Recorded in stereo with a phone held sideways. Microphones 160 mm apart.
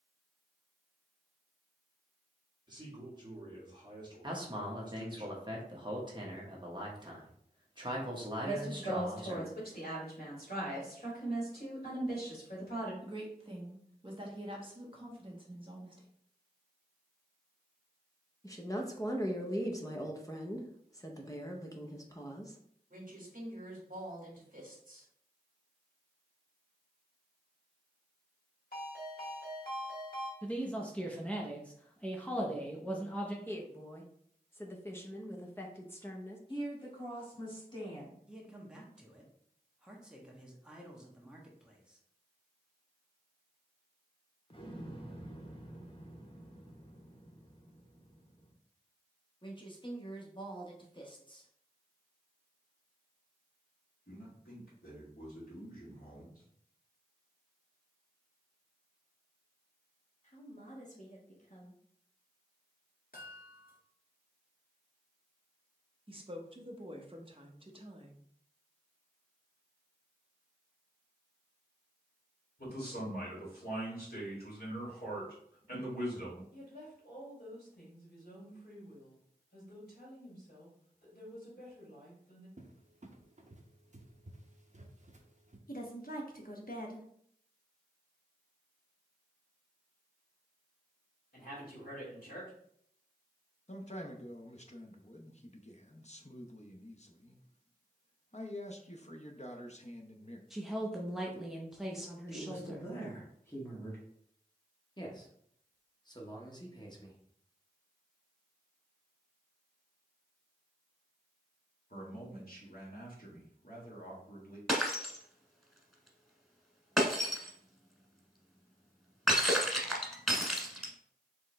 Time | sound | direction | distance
2.7 | a man speaking | 30° right (ahead or behind) | 1.8 m
4.2 | a man speaking | 30° right (ahead or behind) | 1.2 m
8.4 | a woman speaking | 70° left (ahead or behind) | 2.5 m
13.0 | a woman speaking | 35° right (ahead or behind) | 1.2 m
18.4 | a woman speaking | 20° left (ahead or behind) | 0.6 m
22.9 | a woman speaking | 60° right (ahead or behind) | 1.8 m
28.7 | a ringtone | 80° left | 2.5 m
30.4 | a man speaking | 5° left (ahead or behind) | 0.7 m
33.5 | a woman speaking | 15° left (ahead or behind) | 0.7 m
36.5 | a woman speaking | 30° left (ahead or behind) | 2.0 m
38.3 | a man speaking | 5° right (ahead or behind) | 1.0 m
44.5 | an explosion | 35° left (ahead or behind) | 0.8 m
49.4 | a woman speaking | 30° left (ahead or behind) | 0.9 m
54.0 | a man speaking | 70° left (ahead or behind) | 2.5 m
60.2 | a woman speaking | 50° left (ahead or behind) | 1.4 m
63.1 | a chime | 75° left (ahead or behind) | 2 m
66.1 | a woman speaking | 35° right (ahead or behind) | 0.7 m
72.6 | a man speaking | 75° left (ahead or behind) | 2.5 m
76.5 | a woman speaking | 80° left | 3 m
82.6 | a cupboard door | 50° right (ahead or behind) | 0.6 m
85.7 | a woman speaking | 65° left (ahead or behind) | 1.0 m
91.3 | a man speaking | 65° left (ahead or behind) | 2.0 m
93.7 | a man speaking | 45° left (ahead or behind) | 0.5 m
100.5 | a woman speaking | 5° right (ahead or behind) | 0.7 m
102.3 | a man speaking | 15° left (ahead or behind) | 1.5 m
105.0 | a man speaking | 25° left (ahead or behind) | 1.0 m
111.9 | a man speaking | 65° left (ahead or behind) | 1.4 m
114.7 | breaking glass | centre (ahead or behind) | 1.1 m